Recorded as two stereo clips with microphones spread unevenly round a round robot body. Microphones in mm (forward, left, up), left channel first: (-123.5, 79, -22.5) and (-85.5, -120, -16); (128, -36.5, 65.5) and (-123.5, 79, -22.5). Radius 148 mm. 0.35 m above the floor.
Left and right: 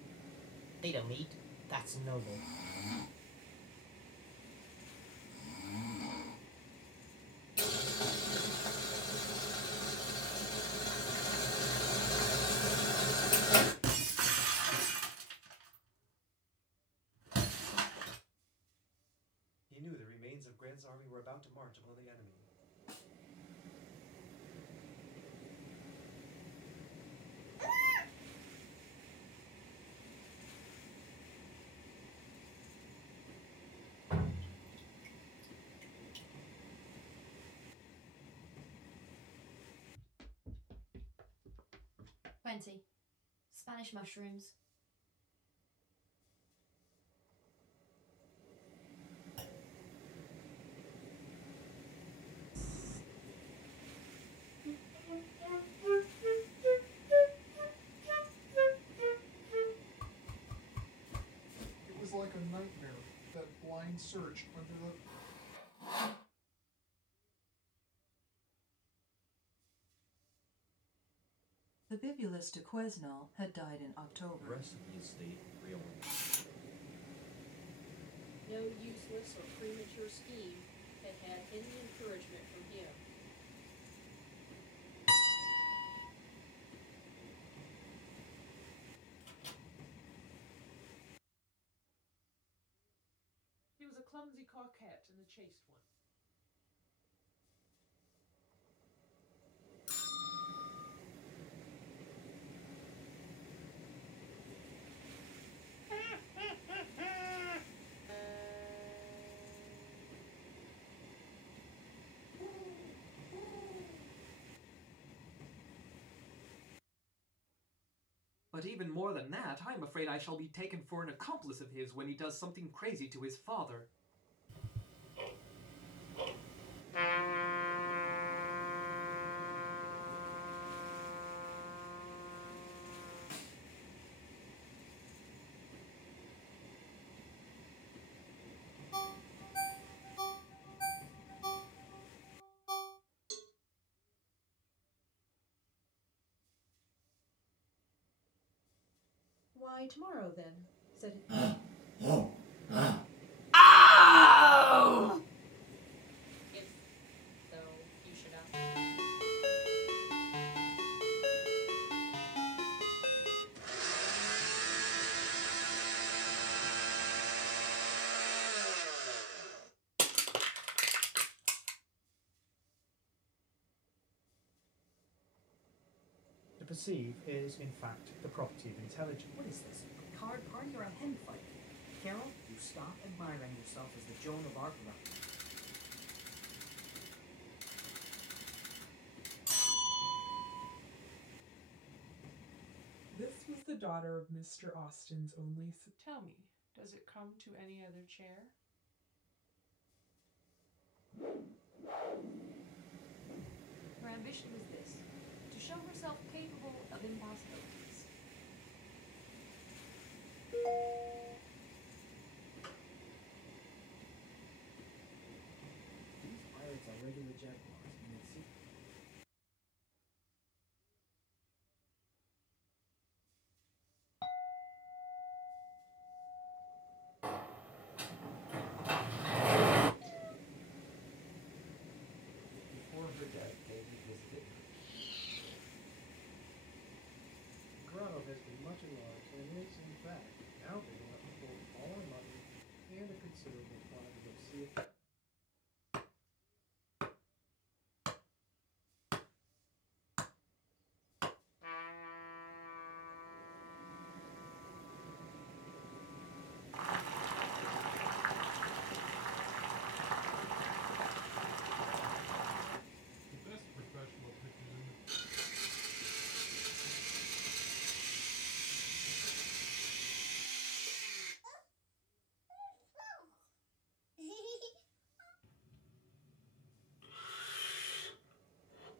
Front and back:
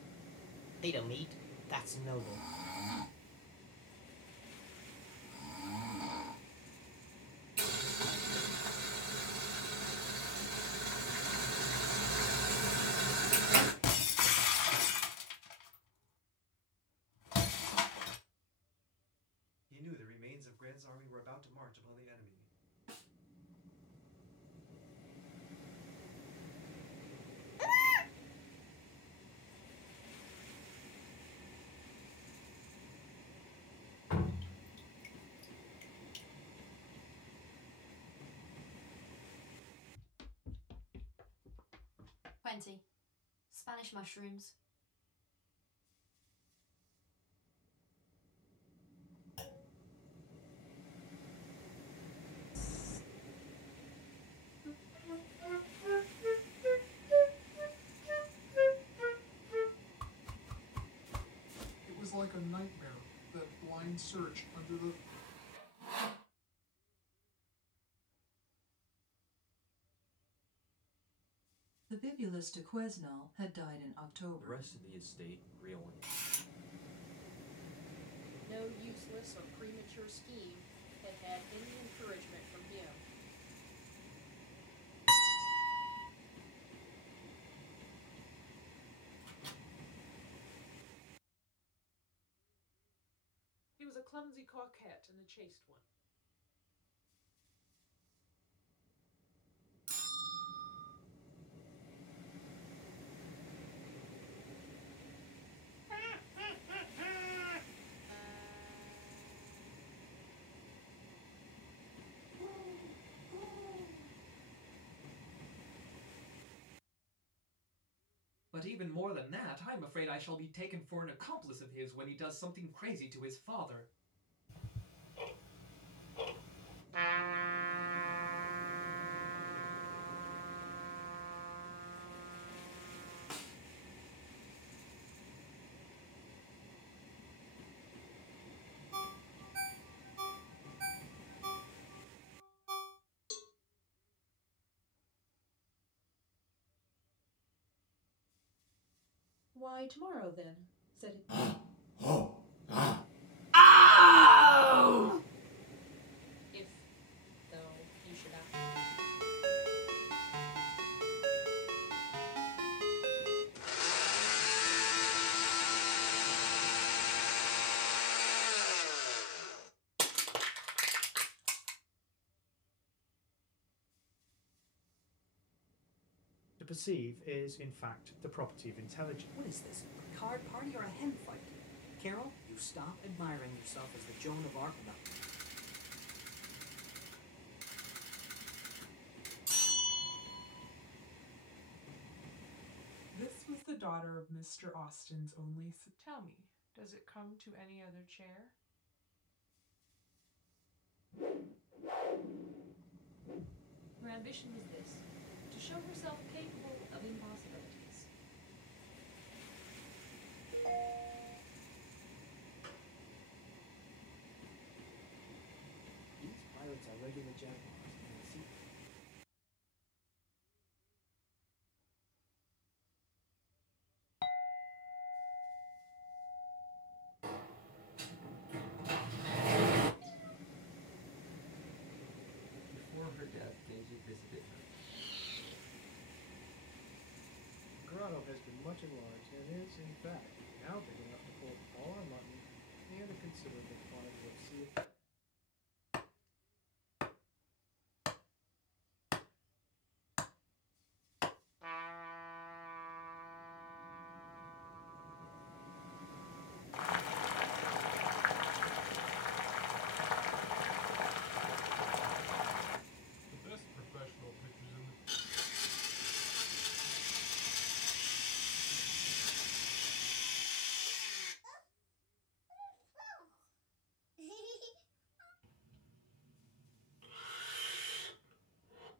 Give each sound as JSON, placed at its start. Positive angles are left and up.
{"t": 0.8, "sound": "a man speaking", "azimuth_deg": -100, "distance_m": 0.8}
{"t": 2.2, "sound": "snoring", "azimuth_deg": 100, "distance_m": 0.9}
{"t": 7.6, "sound": "boiling", "azimuth_deg": 165, "distance_m": 1.5}
{"t": 13.8, "sound": "breaking glass", "azimuth_deg": -45, "distance_m": 0.8}
{"t": 19.7, "sound": "a man speaking", "azimuth_deg": 155, "distance_m": 2.0}
{"t": 22.9, "sound": "a snare drum", "azimuth_deg": 175, "distance_m": 2.5}
{"t": 27.6, "sound": "a baby crying", "azimuth_deg": -40, "distance_m": 0.7}
{"t": 34.1, "sound": "dripping", "azimuth_deg": -15, "distance_m": 1.6}
{"t": 40.0, "sound": "running footsteps", "azimuth_deg": 15, "distance_m": 1.0}
{"t": 42.4, "sound": "a woman speaking", "azimuth_deg": -45, "distance_m": 1.6}
{"t": 49.4, "sound": "a clunk", "azimuth_deg": -90, "distance_m": 2.0}
{"t": 52.5, "sound": "crumpling", "azimuth_deg": -45, "distance_m": 0.8}
{"t": 54.6, "sound": "a flute", "azimuth_deg": -135, "distance_m": 0.8}
{"t": 60.0, "sound": "a whoosh", "azimuth_deg": 85, "distance_m": 0.8}
{"t": 61.9, "sound": "a woman speaking", "azimuth_deg": -15, "distance_m": 1.7}
{"t": 65.1, "sound": "sawing", "azimuth_deg": 170, "distance_m": 1.2}
{"t": 71.9, "sound": "a woman speaking", "azimuth_deg": 180, "distance_m": 2.0}
{"t": 74.4, "sound": "a man speaking", "azimuth_deg": -150, "distance_m": 1.1}
{"t": 76.0, "sound": "a camera shutter", "azimuth_deg": -170, "distance_m": 2.5}
{"t": 78.5, "sound": "a woman speaking", "azimuth_deg": 125, "distance_m": 1.3}
{"t": 85.1, "sound": "a piano", "azimuth_deg": 80, "distance_m": 0.8}
{"t": 89.2, "sound": "a microwave", "azimuth_deg": 145, "distance_m": 1.7}
{"t": 93.8, "sound": "a woman speaking", "azimuth_deg": 5, "distance_m": 1.3}
{"t": 99.9, "sound": "a bell", "azimuth_deg": 90, "distance_m": 0.7}
{"t": 105.9, "sound": "laughter", "azimuth_deg": 155, "distance_m": 2.0}
{"t": 108.1, "sound": "a guitar", "azimuth_deg": -165, "distance_m": 2.0}
{"t": 112.4, "sound": "a bird", "azimuth_deg": 140, "distance_m": 1.2}
{"t": 118.5, "sound": "a man speaking", "azimuth_deg": -155, "distance_m": 2.0}
{"t": 124.5, "sound": "ticking", "azimuth_deg": -95, "distance_m": 1.8}
{"t": 126.9, "sound": "a trumpet", "azimuth_deg": 135, "distance_m": 0.8}
{"t": 133.3, "sound": "a snare drum", "azimuth_deg": 90, "distance_m": 1.1}
{"t": 138.9, "sound": "a ringtone", "azimuth_deg": 170, "distance_m": 0.6}
{"t": 143.3, "sound": "a cowbell", "azimuth_deg": -70, "distance_m": 0.6}
{"t": 149.6, "sound": "a woman speaking", "azimuth_deg": 155, "distance_m": 1.4}
{"t": 151.3, "sound": "a shout", "azimuth_deg": -55, "distance_m": 1.4}
{"t": 153.5, "sound": "a scream", "azimuth_deg": -170, "distance_m": 1.4}
{"t": 156.5, "sound": "a woman speaking", "azimuth_deg": -110, "distance_m": 2.0}
{"t": 158.5, "sound": "a ringtone", "azimuth_deg": 160, "distance_m": 0.9}
{"t": 163.6, "sound": "a blender", "azimuth_deg": -55, "distance_m": 0.6}
{"t": 170.0, "sound": "crushing", "azimuth_deg": -130, "distance_m": 1.6}
{"t": 176.6, "sound": "a man speaking", "azimuth_deg": -90, "distance_m": 0.9}
{"t": 179.4, "sound": "a man speaking", "azimuth_deg": 45, "distance_m": 1.0}
{"t": 185.1, "sound": "a camera shutter", "azimuth_deg": 155, "distance_m": 2.0}
{"t": 189.5, "sound": "a bell", "azimuth_deg": -165, "distance_m": 2.5}
{"t": 193.1, "sound": "a woman speaking", "azimuth_deg": -40, "distance_m": 1.5}
{"t": 196.0, "sound": "a woman speaking", "azimuth_deg": -130, "distance_m": 1.5}
{"t": 201.1, "sound": "a whoosh", "azimuth_deg": 45, "distance_m": 1.0}
{"t": 204.0, "sound": "a woman speaking", "azimuth_deg": 180, "distance_m": 2.5}
{"t": 210.5, "sound": "a ringtone", "azimuth_deg": -145, "distance_m": 1.5}
{"t": 212.6, "sound": "a gunshot", "azimuth_deg": -170, "distance_m": 2.0}
{"t": 216.2, "sound": "a man speaking", "azimuth_deg": 55, "distance_m": 1.2}
{"t": 224.2, "sound": "a clink", "azimuth_deg": 45, "distance_m": 0.6}
{"t": 227.2, "sound": "a sliding door", "azimuth_deg": -165, "distance_m": 0.6}
{"t": 230.0, "sound": "a cat meowing", "azimuth_deg": -165, "distance_m": 2.5}
{"t": 232.7, "sound": "a man speaking", "azimuth_deg": 145, "distance_m": 2.0}
{"t": 234.7, "sound": "a squeak", "azimuth_deg": 135, "distance_m": 1.5}
{"t": 237.8, "sound": "a man speaking", "azimuth_deg": 15, "distance_m": 0.9}
{"t": 244.8, "sound": "chopping", "azimuth_deg": -45, "distance_m": 1.0}
{"t": 251.6, "sound": "a trumpet", "azimuth_deg": 90, "distance_m": 0.8}
{"t": 256.7, "sound": "boiling", "azimuth_deg": -55, "distance_m": 0.6}
{"t": 263.3, "sound": "a man speaking", "azimuth_deg": 5, "distance_m": 1.7}
{"t": 265.1, "sound": "a blender", "azimuth_deg": -50, "distance_m": 0.9}
{"t": 271.4, "sound": "a child speaking", "azimuth_deg": -145, "distance_m": 1.8}
{"t": 275.4, "sound": "breathing", "azimuth_deg": 125, "distance_m": 2.0}